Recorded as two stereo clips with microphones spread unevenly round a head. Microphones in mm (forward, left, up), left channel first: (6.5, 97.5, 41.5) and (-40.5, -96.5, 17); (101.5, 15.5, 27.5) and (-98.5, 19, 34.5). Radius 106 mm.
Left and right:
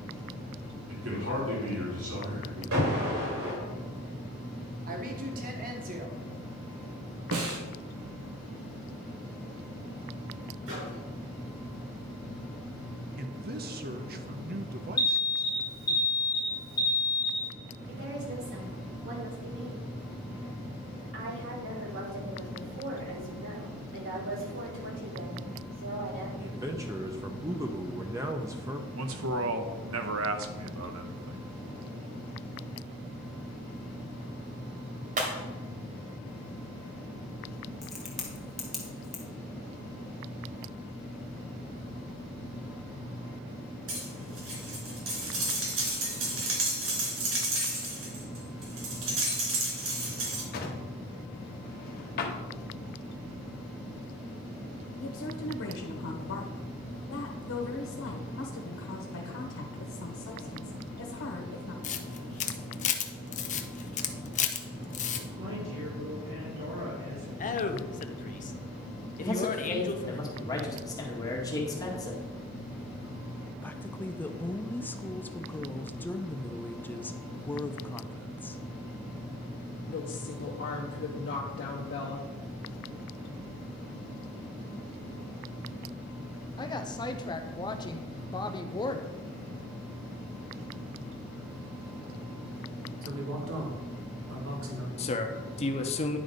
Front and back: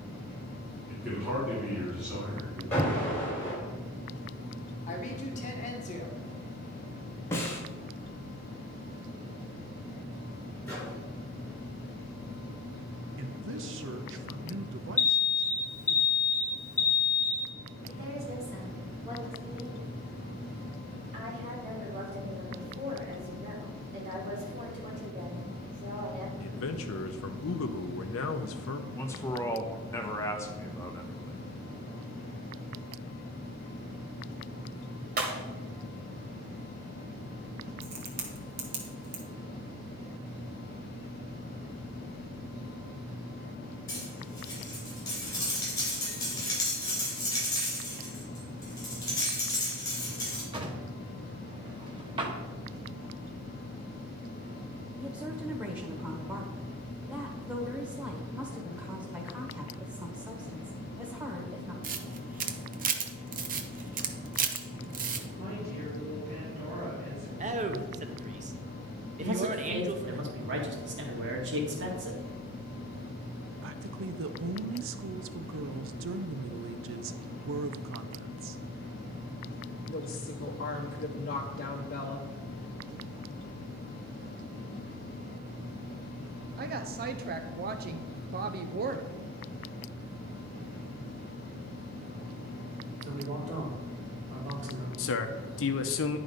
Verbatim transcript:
It can hardly be your desire. I read you ten Enzio. In this search for new devices. If there is no sign, what must be made? I have never loved anyone before, as you know, and I was four twenty then, so I am. The adventurers from Ugabu were now his firm. Once for all, never ask me about it. Observed an abrasion upon the bark. That, though very slight, must have been caused by contact with some substance, as hard, if not. My dear little Pandora has... Oh, said the priest. If you are an angel from... There must be righteousness everywhere, and she expects it. Practically the only schools for girls during the Middle Ages were the convents. No single arm could have knocked down Bella. I got sidetracked watching Bobby Border. So we walked on. Our monks know. Sir, do you assume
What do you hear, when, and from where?
0.9 s a man speaking: 95° right, 3.5 m
2.7 s an alarm: 85° right, 3 m
4.9 s a woman speaking: 55° right, 1.2 m
7.3 s a snare drum: 80° right, 1.3 m
10.7 s a microwave: 85° right, 4.5 m
13.2 s a man speaking: 150° right, 0.8 m
15.0 s an alarm: 40° left, 1.7 m
17.9 s a woman speaking: 120° right, 4.5 m
21.1 s a woman speaking: 125° right, 4 m
26.4 s a man speaking: 25° right, 0.6 m
28.9 s a man speaking: 80° right, 0.9 m
35.2 s breaking glass: 150° right, 1.5 m
37.8 s a crack: 160° left, 1.5 m
43.9 s cutlery clinking: 75° right, 3 m
50.5 s a drawer: 115° left, 1.1 m
55.0 s a woman speaking: 100° left, 1.3 m
61.8 s a camera shutter: 130° left, 0.8 m
65.4 s a woman speaking: 125° right, 3.5 m
67.4 s a man speaking: 125° left, 0.9 m
69.2 s a man speaking: 150° left, 1.9 m
73.6 s a woman speaking: 160° left, 0.6 m
79.9 s a woman speaking: 40° left, 1.0 m
86.6 s a woman speaking: 145° left, 0.5 m
93.0 s a man speaking: 125° right, 1.6 m
95.0 s a man speaking: 15° left, 0.8 m